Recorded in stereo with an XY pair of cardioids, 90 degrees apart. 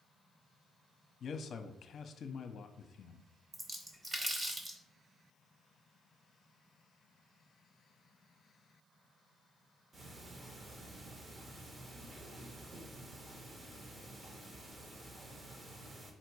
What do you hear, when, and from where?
1.2 s a man speaking: 55° left, 0.6 m
3.5 s a splash: 30° right, 0.9 m
9.9 s ticking: 45° right, 0.9 m